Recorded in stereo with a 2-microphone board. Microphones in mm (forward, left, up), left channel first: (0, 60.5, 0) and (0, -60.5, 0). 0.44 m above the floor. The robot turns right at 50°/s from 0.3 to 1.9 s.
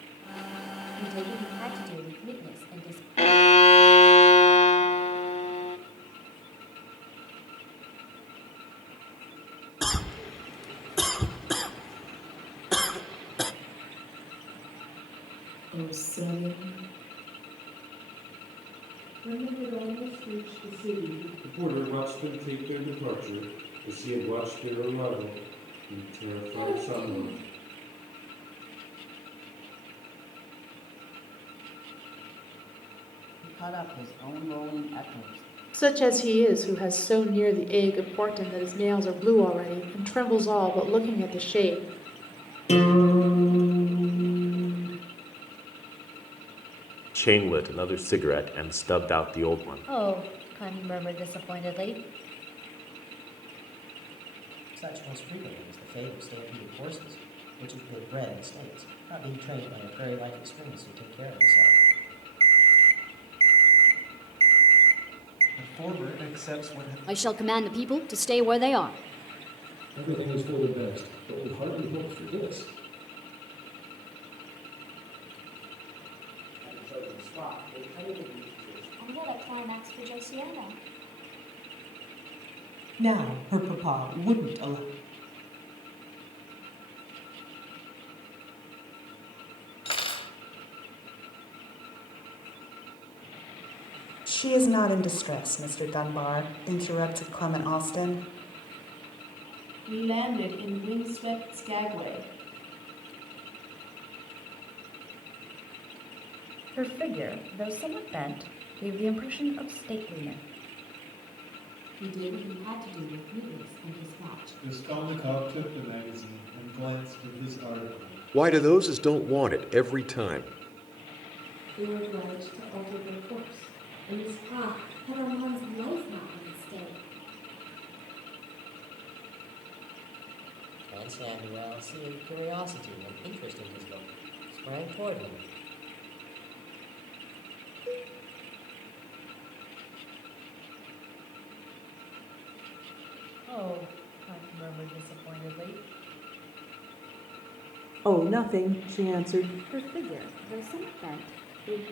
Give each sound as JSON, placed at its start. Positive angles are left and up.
{"t": 1.0, "sound": "a woman speaking", "azimuth_deg": -40, "distance_m": 2.5}
{"t": 3.2, "sound": "a violin", "side_deg": 70, "distance_m": 0.8}
{"t": 9.8, "sound": "a cough", "side_deg": 0, "distance_m": 0.8}
{"t": 15.7, "sound": "a woman speaking", "side_deg": -80, "distance_m": 5.5}
{"t": 19.2, "sound": "a woman speaking", "side_deg": -25, "distance_m": 5.5}
{"t": 21.4, "sound": "a man speaking", "side_deg": -75, "distance_m": 6.0}
{"t": 26.5, "sound": "a child speaking", "side_deg": -50, "distance_m": 6.5}
{"t": 33.4, "sound": "a man speaking", "side_deg": 35, "distance_m": 2.0}
{"t": 35.7, "sound": "a woman speaking", "side_deg": 10, "distance_m": 1.6}
{"t": 42.7, "sound": "a guitar", "side_deg": 75, "distance_m": 4.5}
{"t": 47.1, "sound": "a man speaking", "side_deg": 25, "distance_m": 1.1}
{"t": 49.9, "sound": "a woman speaking", "side_deg": 10, "distance_m": 1.8}
{"t": 54.8, "sound": "a man speaking", "side_deg": -50, "distance_m": 3.0}
{"t": 61.4, "sound": "an alarm clock", "side_deg": -60, "distance_m": 1.4}
{"t": 65.6, "sound": "a man speaking", "side_deg": -5, "distance_m": 3.5}
{"t": 67.1, "sound": "a woman speaking", "side_deg": 0, "distance_m": 0.7}
{"t": 70.0, "sound": "a man speaking", "side_deg": -55, "distance_m": 6.0}
{"t": 76.6, "sound": "a man speaking", "side_deg": -5, "distance_m": 9.5}
{"t": 79.0, "sound": "a woman speaking", "side_deg": -65, "distance_m": 3.0}
{"t": 83.0, "sound": "a woman speaking", "side_deg": -75, "distance_m": 2.5}
{"t": 89.8, "sound": "cutlery clinking", "side_deg": 50, "distance_m": 1.6}
{"t": 94.3, "sound": "a woman speaking", "side_deg": 50, "distance_m": 1.9}
{"t": 99.9, "sound": "a woman speaking", "side_deg": -60, "distance_m": 4.0}
{"t": 106.8, "sound": "a woman speaking", "side_deg": -10, "distance_m": 1.8}
{"t": 112.0, "sound": "a woman speaking", "side_deg": -40, "distance_m": 5.0}
{"t": 114.6, "sound": "a man speaking", "side_deg": -55, "distance_m": 7.5}
{"t": 118.3, "sound": "a man speaking", "side_deg": -5, "distance_m": 0.8}
{"t": 121.8, "sound": "a woman speaking", "side_deg": -40, "distance_m": 9.0}
{"t": 124.5, "sound": "a woman speaking", "side_deg": -55, "distance_m": 6.5}
{"t": 130.9, "sound": "a man speaking", "side_deg": -55, "distance_m": 2.5}
{"t": 137.9, "sound": "a cowbell", "side_deg": -25, "distance_m": 2.0}
{"t": 143.5, "sound": "a woman speaking", "side_deg": -15, "distance_m": 2.5}
{"t": 148.1, "sound": "a woman speaking", "side_deg": -25, "distance_m": 1.0}
{"t": 149.7, "sound": "a woman speaking", "side_deg": -20, "distance_m": 1.2}